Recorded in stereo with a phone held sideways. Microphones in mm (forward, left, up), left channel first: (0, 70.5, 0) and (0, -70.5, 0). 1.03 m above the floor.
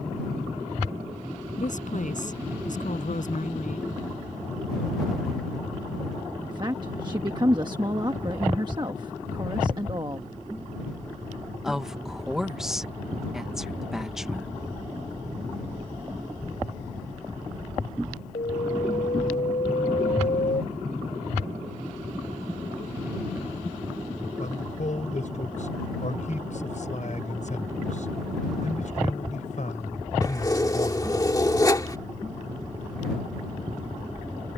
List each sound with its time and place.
1.6 s a woman speaking: 60° left (ahead or behind)
6.4 s a woman speaking: 35° right (ahead or behind)
11.6 s a woman speaking: 5° right (ahead or behind)
18.4 s an alarm: 65° left (ahead or behind)
24.4 s a man speaking: 60° left (ahead or behind)
30.2 s keys jangling: 25° left (ahead or behind)